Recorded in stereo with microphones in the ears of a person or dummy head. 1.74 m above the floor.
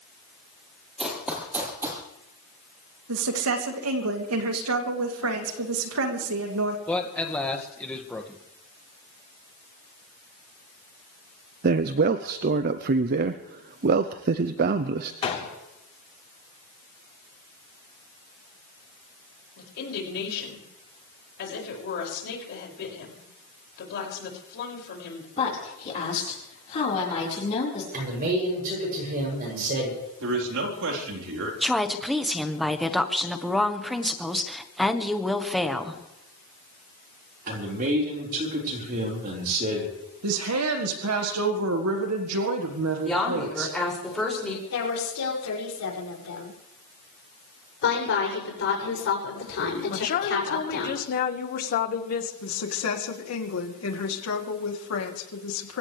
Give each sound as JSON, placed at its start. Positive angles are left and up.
{"t": 1.0, "sound": "running footsteps", "side_deg": 0, "distance_m": 3.0}
{"t": 3.1, "sound": "a woman speaking", "side_deg": -85, "distance_m": 2.5}
{"t": 6.9, "sound": "a man speaking", "side_deg": 5, "distance_m": 2.0}
{"t": 11.6, "sound": "a man speaking", "side_deg": -50, "distance_m": 0.6}
{"t": 15.2, "sound": "a gunshot", "side_deg": 30, "distance_m": 1.9}
{"t": 19.6, "sound": "a woman speaking", "side_deg": 60, "distance_m": 6.0}
{"t": 25.4, "sound": "a woman speaking", "side_deg": 35, "distance_m": 4.5}
{"t": 27.9, "sound": "a man speaking", "side_deg": -45, "distance_m": 7.0}
{"t": 30.2, "sound": "a man speaking", "side_deg": -70, "distance_m": 4.0}
{"t": 31.6, "sound": "a woman speaking", "side_deg": 0, "distance_m": 1.4}
{"t": 37.5, "sound": "a man speaking", "side_deg": -45, "distance_m": 4.5}
{"t": 40.2, "sound": "a woman speaking", "side_deg": -85, "distance_m": 1.7}
{"t": 43.0, "sound": "a woman speaking", "side_deg": 5, "distance_m": 6.0}
{"t": 44.7, "sound": "a woman speaking", "side_deg": 85, "distance_m": 6.5}
{"t": 47.8, "sound": "a woman speaking", "side_deg": 60, "distance_m": 7.5}
{"t": 49.9, "sound": "a woman speaking", "side_deg": 50, "distance_m": 1.7}
{"t": 52.4, "sound": "a woman speaking", "side_deg": 80, "distance_m": 3.0}